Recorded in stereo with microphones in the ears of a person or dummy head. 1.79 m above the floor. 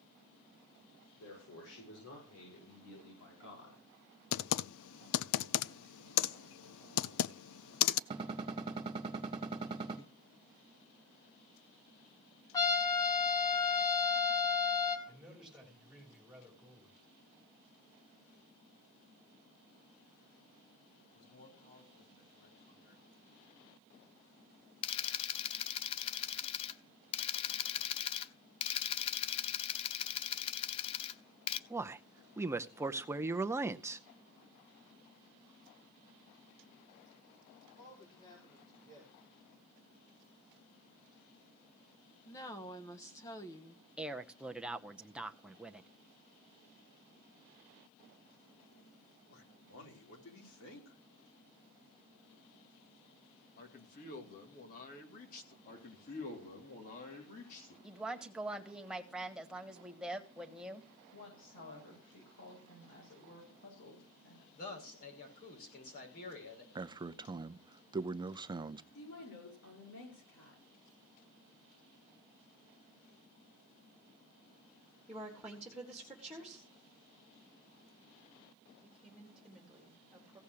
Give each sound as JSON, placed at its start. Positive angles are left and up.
{"t": 1.2, "sound": "a man speaking", "side_deg": 80, "distance_m": 7.0}
{"t": 4.3, "sound": "typing on a keyboard", "side_deg": 70, "distance_m": 0.5}
{"t": 8.1, "sound": "a gunshot", "side_deg": -30, "distance_m": 2.0}
{"t": 12.5, "sound": "a trumpet", "side_deg": 15, "distance_m": 2.5}
{"t": 15.1, "sound": "a man speaking", "side_deg": -5, "distance_m": 5.0}
{"t": 21.1, "sound": "a man speaking", "side_deg": 55, "distance_m": 9.5}
{"t": 24.8, "sound": "a camera shutter", "side_deg": 30, "distance_m": 0.6}
{"t": 31.7, "sound": "a man speaking", "side_deg": -10, "distance_m": 0.6}
{"t": 37.6, "sound": "a man speaking", "side_deg": 25, "distance_m": 5.0}
{"t": 42.2, "sound": "a woman speaking", "side_deg": 15, "distance_m": 1.4}
{"t": 44.0, "sound": "a man speaking", "side_deg": 0, "distance_m": 0.6}
{"t": 49.2, "sound": "a man speaking", "side_deg": 85, "distance_m": 4.0}
{"t": 53.6, "sound": "a man speaking", "side_deg": 50, "distance_m": 2.5}
{"t": 55.6, "sound": "a man speaking", "side_deg": 40, "distance_m": 2.5}
{"t": 57.8, "sound": "a woman speaking", "side_deg": 0, "distance_m": 1.4}
{"t": 61.1, "sound": "a woman speaking", "side_deg": 65, "distance_m": 6.0}
{"t": 64.5, "sound": "a man speaking", "side_deg": 45, "distance_m": 6.5}
{"t": 66.8, "sound": "a man speaking", "side_deg": -20, "distance_m": 0.6}
{"t": 69.0, "sound": "a woman speaking", "side_deg": 80, "distance_m": 6.0}
{"t": 75.1, "sound": "a woman speaking", "side_deg": -5, "distance_m": 3.5}
{"t": 78.8, "sound": "a woman speaking", "side_deg": -5, "distance_m": 3.5}